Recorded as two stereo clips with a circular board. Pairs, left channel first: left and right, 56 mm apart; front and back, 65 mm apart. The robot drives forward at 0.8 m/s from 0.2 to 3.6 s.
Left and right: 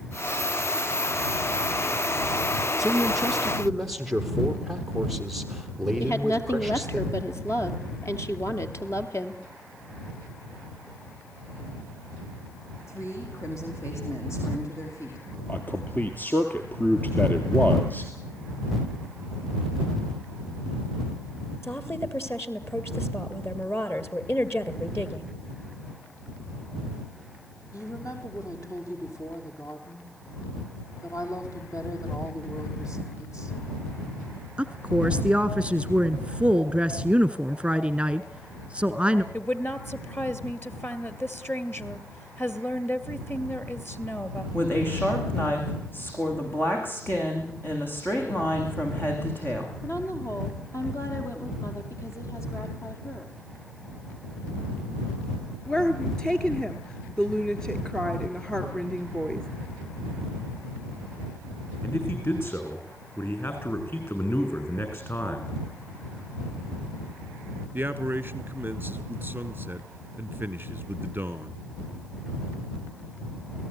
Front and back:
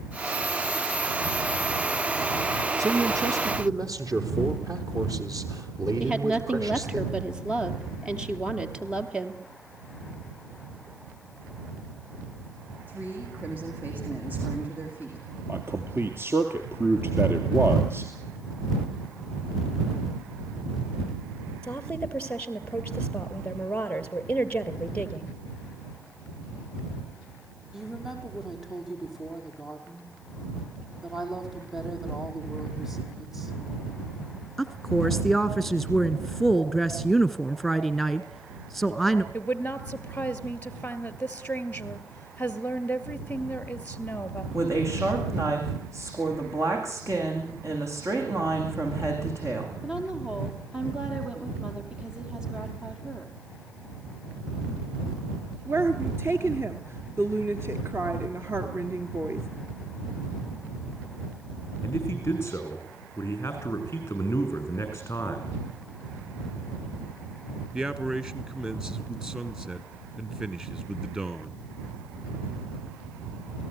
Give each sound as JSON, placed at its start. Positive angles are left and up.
{"t": 2.8, "sound": "a man speaking", "azimuth_deg": -175, "distance_m": 2.5}
{"t": 6.0, "sound": "a woman speaking", "azimuth_deg": 105, "distance_m": 2.5}
{"t": 12.9, "sound": "a woman speaking", "azimuth_deg": 120, "distance_m": 5.0}
{"t": 15.5, "sound": "a man speaking", "azimuth_deg": 140, "distance_m": 2.0}
{"t": 21.6, "sound": "a woman speaking", "azimuth_deg": 65, "distance_m": 2.5}
{"t": 27.7, "sound": "a woman speaking", "azimuth_deg": 95, "distance_m": 5.0}
{"t": 34.6, "sound": "a woman speaking", "azimuth_deg": -85, "distance_m": 1.3}
{"t": 39.3, "sound": "a woman speaking", "azimuth_deg": 60, "distance_m": 2.0}
{"t": 44.5, "sound": "a woman speaking", "azimuth_deg": 140, "distance_m": 9.5}
{"t": 49.8, "sound": "a woman speaking", "azimuth_deg": 105, "distance_m": 4.0}
{"t": 55.7, "sound": "a woman speaking", "azimuth_deg": 160, "distance_m": 1.6}
{"t": 61.8, "sound": "a man speaking", "azimuth_deg": 50, "distance_m": 7.5}
{"t": 67.7, "sound": "a man speaking", "azimuth_deg": -115, "distance_m": 1.3}